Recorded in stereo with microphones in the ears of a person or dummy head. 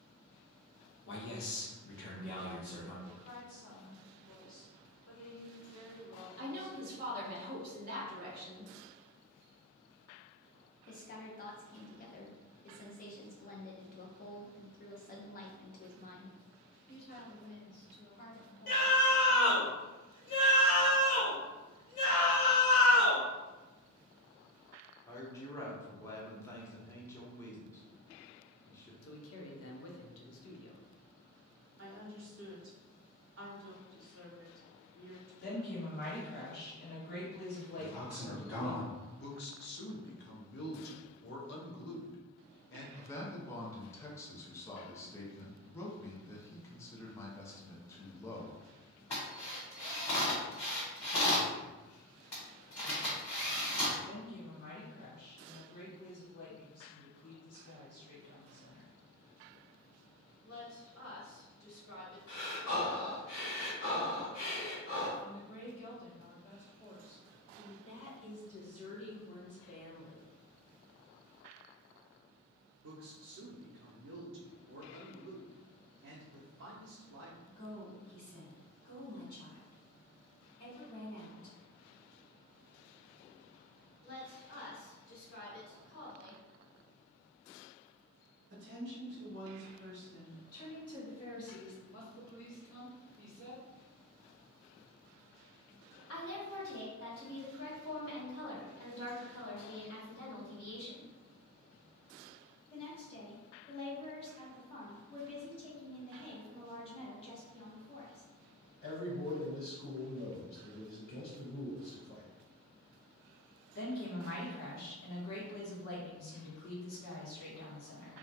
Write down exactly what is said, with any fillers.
Why, yes, returned Galliard Zircon. I know his father had hopes in that direction. His scattered thoughts came together. His sensations blended into a whole and threw a sudden light into his mind. Futile winds to a heart of hope. No! No! No! I heard you right for blabbing things that ain't your business. You should. So he carried them with him to the studio. I understood. I don't deserve it. Then came a mighty crash and a great blaze of light. The oxen are gone. Books soon become bilged or unglued. And a vagabond in Texas who saw this statement wrote me that he considered my estimate too low. Then came a mighty crash and a great blaze of lightning seemed to cleave the sky straight down the center. Let us describe it. And the gray gelding, our best horse. And that is deserting one's family. Books soon become mildew or unglued, and the finest light. Go, he said. Go, my child. Edward ran out. Let us describe it calmly. Attention to one's person. Turning to the Pharisees, must the police come? He said. I therefore take that to be the correct form and color, and the darker color to be an accidental deviation. The next day, the laborers at the farm were busy taking in the hay from a large meadow just beyond the forest. Every boy in this school knows that it is against the rules to fight. Then came a mighty crash, and a great blaze of lightning seemed to cleave the sky straight down the center.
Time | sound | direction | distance
1.1 | a man speaking | 75° left (ahead or behind) | 0.8 m
3.1 | a woman speaking | 80° left | 1.1 m
6.4 | a woman speaking | 40° right (ahead or behind) | 0.9 m
10.9 | a woman speaking | 35° left (ahead or behind) | 0.5 m
16.9 | a woman speaking | 65° left (ahead or behind) | 1.0 m
18.7 | a scream | 85° left | 1.3 m
25.1 | a man speaking | 25° left (ahead or behind) | 0.8 m
29.0 | a man speaking | 80° left | 0.6 m
31.8 | a woman speaking | 55° right (ahead or behind) | 0.8 m
35.4 | a woman speaking | 40° left (ahead or behind) | 1.1 m
37.8 | a man speaking | 5° left (ahead or behind) | 0.9 m
39.2 | a man speaking | 65° left (ahead or behind) | 0.6 m
43.0 | a man speaking | 20° left (ahead or behind) | 0.5 m
49.1 | a drill | 20° left (ahead or behind) | 1.3 m
54.0 | a woman speaking | 50° left (ahead or behind) | 0.9 m
60.4 | a woman speaking | 85° left | 1.3 m
62.3 | breathing | 55° left (ahead or behind) | 1.2 m
65.2 | a woman speaking | 30° left (ahead or behind) | 0.8 m
67.8 | a woman speaking | 30° left (ahead or behind) | 1.1 m
72.8 | a man speaking | 75° right (ahead or behind) | 0.6 m
77.5 | a woman speaking | 15° left (ahead or behind) | 1.1 m
84.0 | a woman speaking | 85° left | 1.3 m
88.5 | a woman speaking | 60° right (ahead or behind) | 0.8 m
90.5 | a woman speaking | 15° left (ahead or behind) | 1.2 m
91.9 | a man speaking | 55° left (ahead or behind) | 1.1 m
96.1 | a woman speaking | 75° left (ahead or behind) | 1.0 m
102.7 | a woman speaking | 40° left (ahead or behind) | 1.1 m
108.8 | a man speaking | 85° left | 1.3 m
113.8 | a woman speaking | 50° left (ahead or behind) | 0.8 m